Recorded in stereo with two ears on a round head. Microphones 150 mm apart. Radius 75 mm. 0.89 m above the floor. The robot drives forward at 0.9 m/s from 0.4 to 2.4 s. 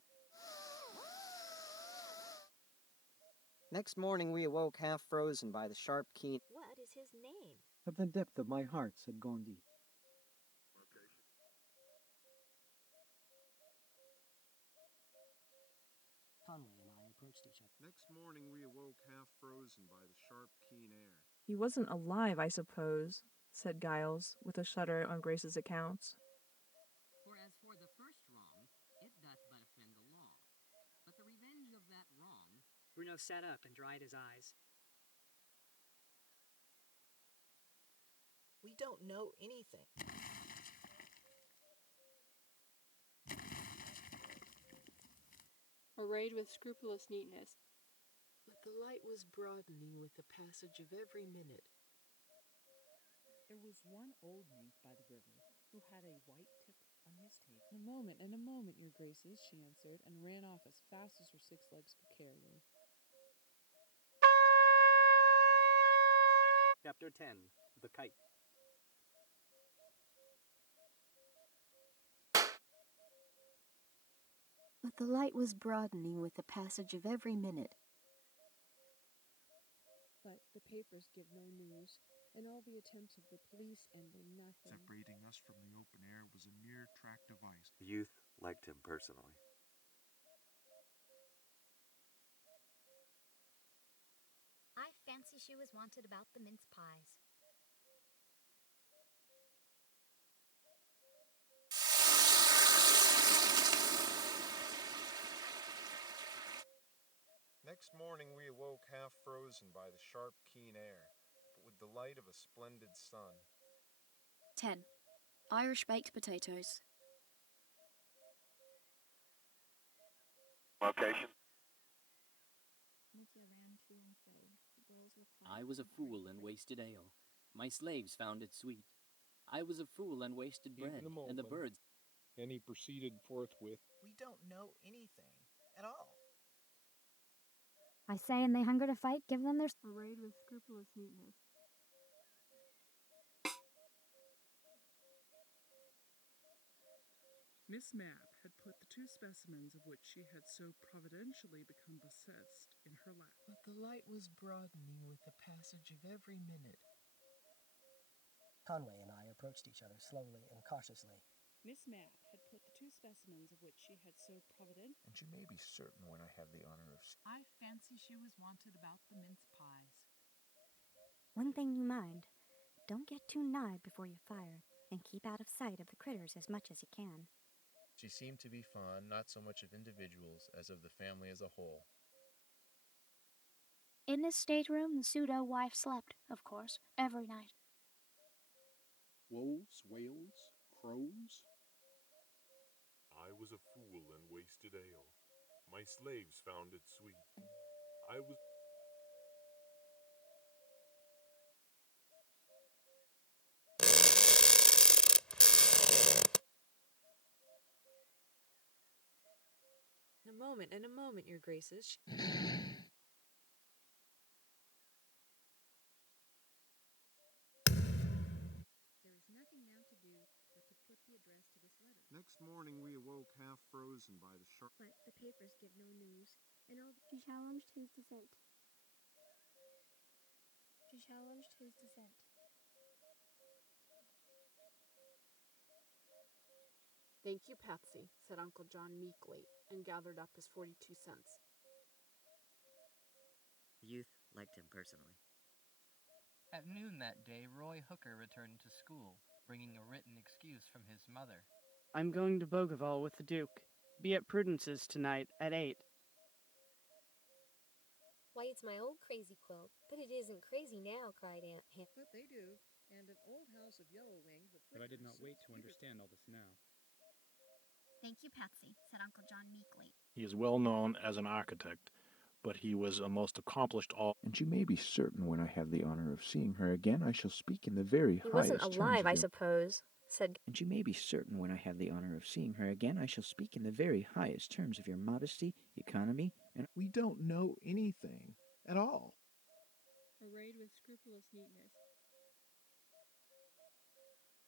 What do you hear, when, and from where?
3.7 s a man speaking: 25° left (ahead or behind)
6.5 s a woman speaking: 5° right (ahead or behind)
7.9 s a man speaking: 15° right (ahead or behind)
10.7 s a man speaking: 65° left (ahead or behind)
16.4 s a man speaking: 30° left (ahead or behind)
17.8 s a man speaking: 5° left (ahead or behind)
21.5 s a woman speaking: 10° left (ahead or behind)
27.2 s a man speaking: 80° left
33.0 s a man speaking: 75° left (ahead or behind)
38.6 s a man speaking: 35° right (ahead or behind)
40.0 s an explosion: 55° left (ahead or behind)
46.0 s a woman speaking: 35° left (ahead or behind)
48.5 s a woman speaking: 65° left (ahead or behind)
53.5 s a woman speaking: 15° left (ahead or behind)
57.7 s a woman speaking: 30° left (ahead or behind)
64.2 s a trumpet: 60° right (ahead or behind)
66.8 s a man speaking: 15° left (ahead or behind)
72.3 s a clap: 20° right (ahead or behind)
74.8 s a woman speaking: 15° right (ahead or behind)
80.2 s a woman speaking: 30° left (ahead or behind)
84.7 s a man speaking: 75° left (ahead or behind)
87.8 s a man speaking: 15° left (ahead or behind)
94.8 s a woman speaking: 70° left (ahead or behind)
101.7 s frying: 25° right (ahead or behind)
107.6 s a man speaking: centre (ahead or behind)
114.6 s a woman speaking: 70° right (ahead or behind)
120.8 s a man speaking: 5° right (ahead or behind)
123.1 s a woman speaking: 75° left (ahead or behind)
125.5 s a man speaking: 25° right (ahead or behind)
130.8 s a man speaking: 5° right (ahead or behind)
134.0 s a man speaking: centre (ahead or behind)
138.1 s a woman speaking: 15° left (ahead or behind)
139.8 s a woman speaking: 15° left (ahead or behind)
143.4 s a snare drum: centre (ahead or behind)
147.7 s a woman speaking: 75° left (ahead or behind)
153.5 s a woman speaking: 65° left (ahead or behind)
158.7 s a man speaking: 20° right (ahead or behind)
161.6 s a woman speaking: 40° left (ahead or behind)
165.0 s a man speaking: 20° left (ahead or behind)
167.2 s a woman speaking: 80° left
171.4 s a woman speaking: 10° left (ahead or behind)
178.0 s a man speaking: 50° left (ahead or behind)
184.1 s a woman speaking: 5° left (ahead or behind)
189.3 s a man speaking: 35° left (ahead or behind)
193.1 s a man speaking: 15° right (ahead or behind)
197.4 s a guitar: 30° left (ahead or behind)
203.8 s crushing: 5° left (ahead or behind)
210.2 s a woman speaking: 50° right (ahead or behind)
212.1 s a door slam: 25° left (ahead or behind)
217.7 s a thud: 60° left (ahead or behind)
219.0 s a woman speaking: 80° left
222.1 s a man speaking: 20° right (ahead or behind)
224.8 s a woman speaking: 55° left (ahead or behind)
227.1 s a woman speaking: 70° right (ahead or behind)
230.9 s a woman speaking: 45° left (ahead or behind)
237.2 s a woman speaking: 20° right (ahead or behind)
243.8 s a man speaking: centre (ahead or behind)
246.5 s a man speaking: 10° right (ahead or behind)
251.9 s a man speaking: 5° right (ahead or behind)
258.4 s a woman speaking: 35° left (ahead or behind)
262.0 s a man speaking: 55° left (ahead or behind)
264.7 s a man speaking: 35° left (ahead or behind)
268.0 s a woman speaking: 80° left
270.2 s a man speaking: 10° right (ahead or behind)
274.2 s a man speaking: 25° left (ahead or behind)
278.2 s a woman speaking: 10° right (ahead or behind)
280.5 s a man speaking: 40° right (ahead or behind)
286.8 s a man speaking: 50° left (ahead or behind)
290.2 s a woman speaking: 40° left (ahead or behind)